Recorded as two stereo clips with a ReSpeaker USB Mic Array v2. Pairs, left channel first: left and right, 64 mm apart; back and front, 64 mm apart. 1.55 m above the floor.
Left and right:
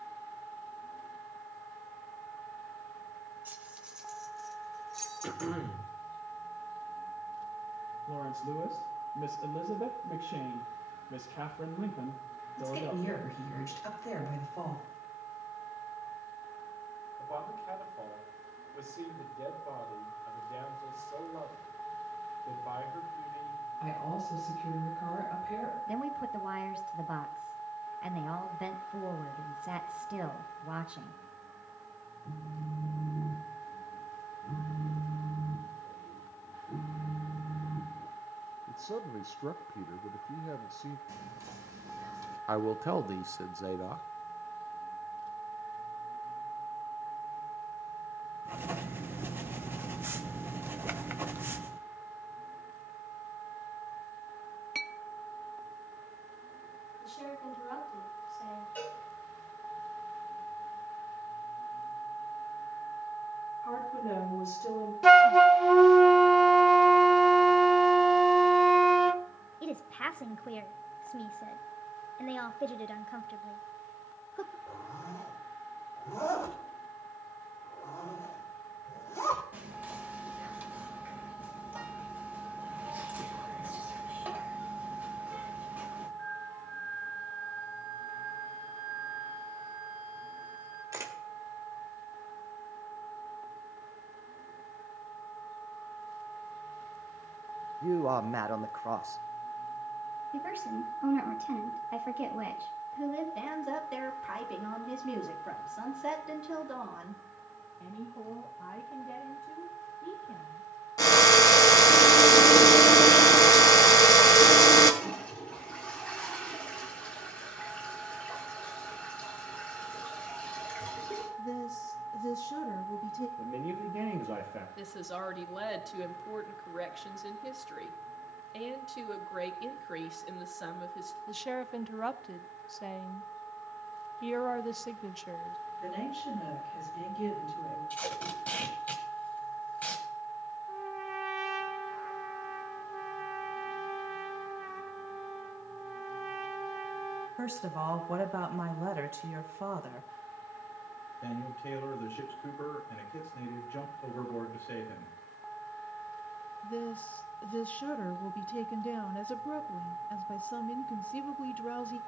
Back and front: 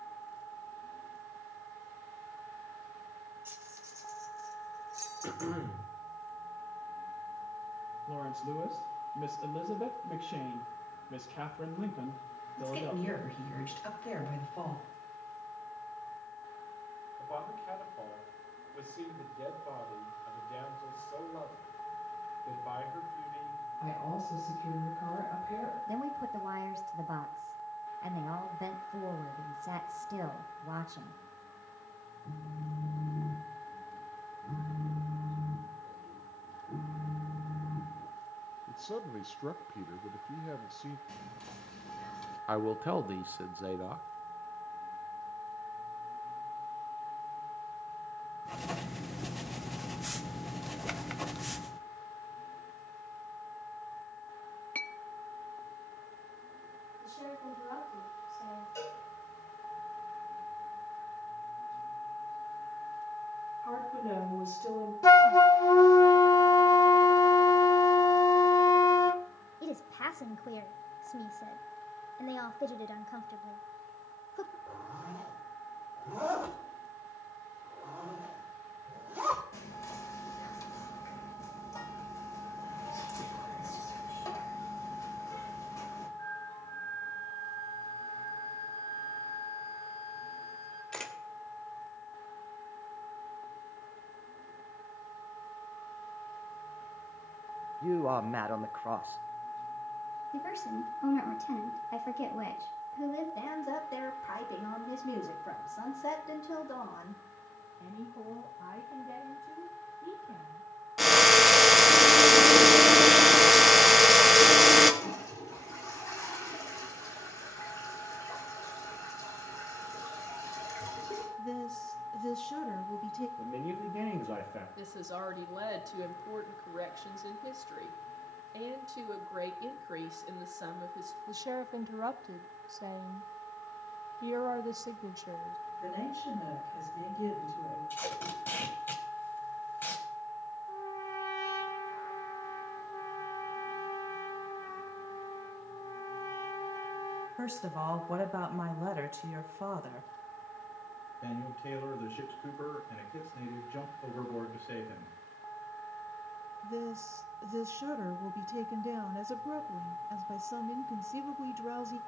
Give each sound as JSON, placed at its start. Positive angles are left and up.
{"t": 3.5, "sound": "keys jangling", "azimuth_deg": -40, "distance_m": 1.1}
{"t": 5.2, "sound": "throat clearing", "azimuth_deg": -20, "distance_m": 1.7}
{"t": 8.1, "sound": "a woman speaking", "azimuth_deg": -70, "distance_m": 1.7}
{"t": 12.6, "sound": "a woman speaking", "azimuth_deg": 115, "distance_m": 4.0}
{"t": 17.2, "sound": "a man speaking", "azimuth_deg": -120, "distance_m": 3.5}
{"t": 23.8, "sound": "a woman speaking", "azimuth_deg": 175, "distance_m": 5.0}
{"t": 25.9, "sound": "a woman speaking", "azimuth_deg": -20, "distance_m": 1.3}
{"t": 32.2, "sound": "a phone buzzing", "azimuth_deg": 40, "distance_m": 1.5}
{"t": 38.7, "sound": "a man speaking", "azimuth_deg": -95, "distance_m": 0.5}
{"t": 41.1, "sound": "whispering", "azimuth_deg": -105, "distance_m": 2.5}
{"t": 42.5, "sound": "a man speaking", "azimuth_deg": -60, "distance_m": 0.6}
{"t": 48.5, "sound": "writing", "azimuth_deg": -85, "distance_m": 0.7}
{"t": 54.8, "sound": "a clink", "azimuth_deg": 180, "distance_m": 0.5}
{"t": 57.0, "sound": "a woman speaking", "azimuth_deg": 180, "distance_m": 4.0}
{"t": 58.8, "sound": "a cowbell", "azimuth_deg": 150, "distance_m": 4.5}
{"t": 63.6, "sound": "a woman speaking", "azimuth_deg": 130, "distance_m": 9.0}
{"t": 65.0, "sound": "a flute", "azimuth_deg": -175, "distance_m": 0.5}
{"t": 69.6, "sound": "a woman speaking", "azimuth_deg": 160, "distance_m": 0.7}
{"t": 74.7, "sound": "a zipper", "azimuth_deg": 60, "distance_m": 5.0}
{"t": 79.5, "sound": "whispering", "azimuth_deg": -150, "distance_m": 2.0}
{"t": 86.2, "sound": "a flute", "azimuth_deg": 155, "distance_m": 3.5}
{"t": 90.9, "sound": "a camera shutter", "azimuth_deg": -100, "distance_m": 1.8}
{"t": 97.8, "sound": "a man speaking", "azimuth_deg": -55, "distance_m": 0.5}
{"t": 100.3, "sound": "a woman speaking", "azimuth_deg": -145, "distance_m": 1.9}
{"t": 103.3, "sound": "a woman speaking", "azimuth_deg": -165, "distance_m": 2.5}
{"t": 107.8, "sound": "a woman speaking", "azimuth_deg": 35, "distance_m": 1.3}
{"t": 111.0, "sound": "a drill", "azimuth_deg": 90, "distance_m": 1.2}
{"t": 115.0, "sound": "a toilet flushing", "azimuth_deg": 160, "distance_m": 4.0}
{"t": 121.4, "sound": "a woman speaking", "azimuth_deg": 100, "distance_m": 1.9}
{"t": 123.4, "sound": "a man speaking", "azimuth_deg": -45, "distance_m": 1.4}
{"t": 124.8, "sound": "a woman speaking", "azimuth_deg": 0, "distance_m": 1.5}
{"t": 131.3, "sound": "a woman speaking", "azimuth_deg": 5, "distance_m": 0.5}
{"t": 135.8, "sound": "a woman speaking", "azimuth_deg": 175, "distance_m": 9.0}
{"t": 137.9, "sound": "tape being pulled", "azimuth_deg": 145, "distance_m": 1.8}
{"t": 140.7, "sound": "a trumpet", "azimuth_deg": -175, "distance_m": 4.0}
{"t": 147.4, "sound": "a woman speaking", "azimuth_deg": -45, "distance_m": 1.3}
{"t": 151.2, "sound": "a man speaking", "azimuth_deg": 135, "distance_m": 3.0}
{"t": 156.6, "sound": "a woman speaking", "azimuth_deg": 30, "distance_m": 0.7}